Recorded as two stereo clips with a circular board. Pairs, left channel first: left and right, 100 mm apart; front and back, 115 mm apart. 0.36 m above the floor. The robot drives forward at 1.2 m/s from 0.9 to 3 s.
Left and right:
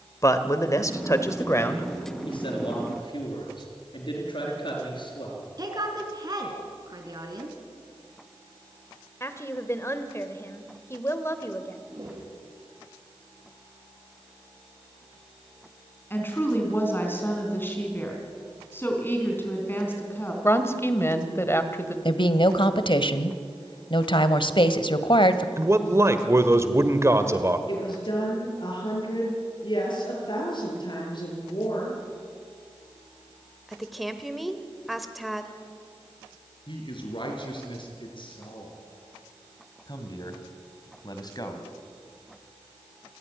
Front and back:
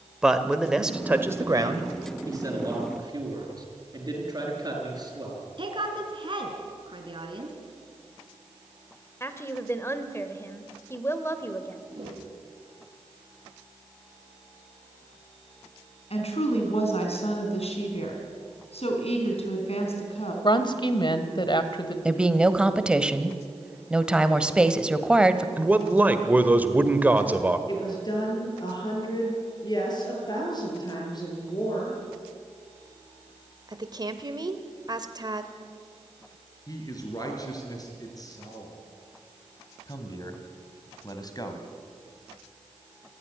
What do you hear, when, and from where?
0.2 s a man speaking: 100° left, 1.6 m; by 1.9 s 145° left, 2 m
2.2 s a man speaking: 120° left, 6 m; by 5.4 s 125° left, 6.5 m
5.6 s a woman speaking: 135° right, 4 m
9.2 s a woman speaking: 50° left, 1.7 m
11.9 s a whoosh: 135° right, 7 m
16.1 s a woman speaking: 25° left, 4.5 m
20.4 s a woman speaking: 35° left, 1.8 m
22.1 s a woman speaking: 100° left, 1.4 m
25.6 s a man speaking: 115° right, 1.6 m
27.7 s a woman speaking: 50° left, 7 m
33.7 s a woman speaking: straight behind, 1.3 m
36.7 s a man speaking: 55° left, 4.5 m
39.9 s a man speaking: 50° left, 3 m